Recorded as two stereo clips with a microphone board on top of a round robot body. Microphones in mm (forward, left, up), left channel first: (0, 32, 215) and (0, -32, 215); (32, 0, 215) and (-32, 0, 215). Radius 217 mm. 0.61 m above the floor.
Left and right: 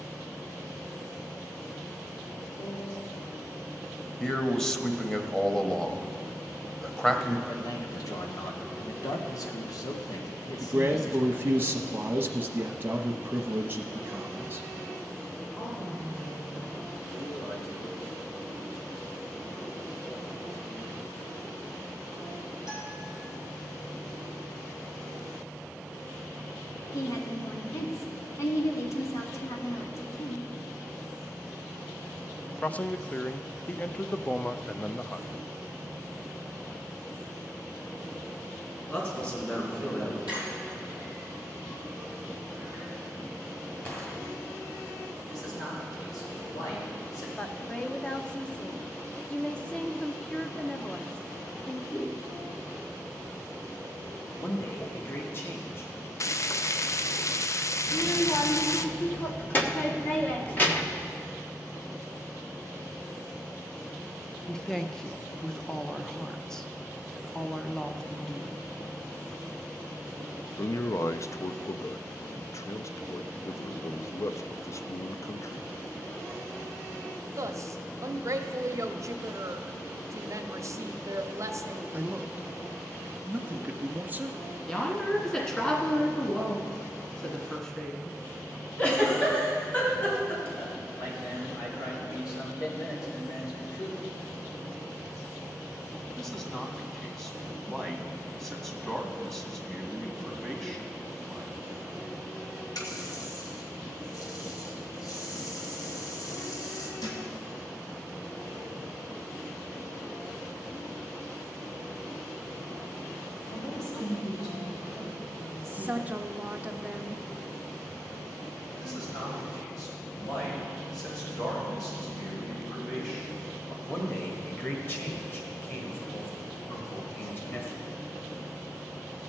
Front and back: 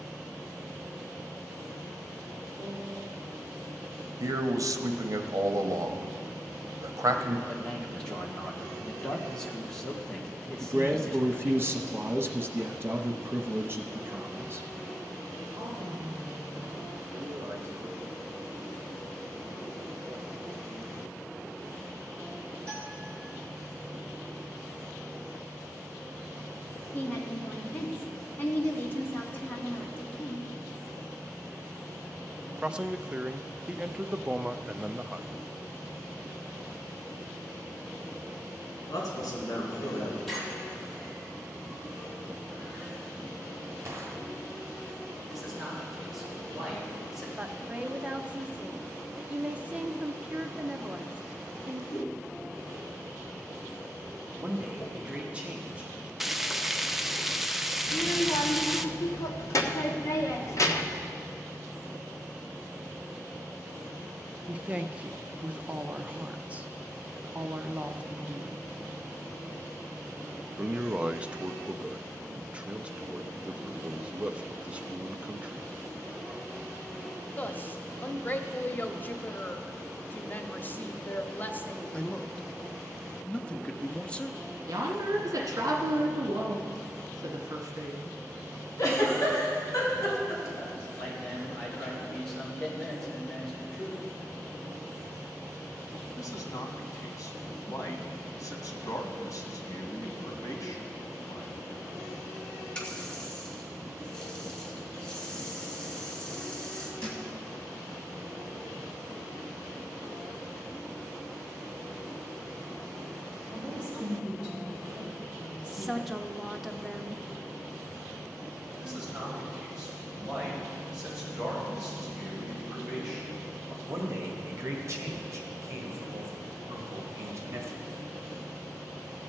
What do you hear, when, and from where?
2.6 s a piano: 105° left, 2 m
4.2 s a man speaking: 170° left, 1.1 m
7.5 s a man speaking: 75° left, 1.7 m
10.6 s a man speaking: 140° right, 1.0 m
15.5 s a woman speaking: 135° left, 1.9 m
17.1 s a man speaking: 120° left, 2.5 m
22.7 s a guitar: 75° left, 4.5 m
26.9 s a woman speaking: 55° left, 1.7 m
32.6 s a man speaking: 125° left, 0.6 m
38.9 s a man speaking: 25° left, 3 m
40.3 s a squeak: 85° left, 3.5 m
43.9 s a gunshot: 140° left, 2.5 m
45.3 s a man speaking: 95° left, 4 m
47.4 s a woman speaking: 140° left, 1.0 m
51.9 s scissors: 40° left, 1.6 m
54.4 s a man speaking: 115° left, 1.4 m
56.2 s frying: 95° left, 0.7 m
57.9 s a child speaking: 30° left, 1.5 m
64.5 s a woman speaking: 160° left, 0.9 m
70.6 s a man speaking: 110° left, 0.7 m
77.4 s a woman speaking: 60° right, 1.0 m
81.9 s a man speaking: 60° right, 0.9 m
84.7 s a woman speaking: 160° left, 1.7 m
88.8 s a giggle: 30° left, 3.5 m
91.0 s a man speaking: 80° left, 3.5 m
96.2 s a man speaking: 15° left, 2 m
102.8 s a running tap: 75° left, 1.6 m
107.0 s a thud: 70° left, 1.6 m
113.5 s a woman speaking: 110° left, 4.5 m
115.7 s a woman speaking: 100° right, 1.0 m
118.8 s a man speaking: 105° left, 5 m
123.9 s a man speaking: 140° left, 1.8 m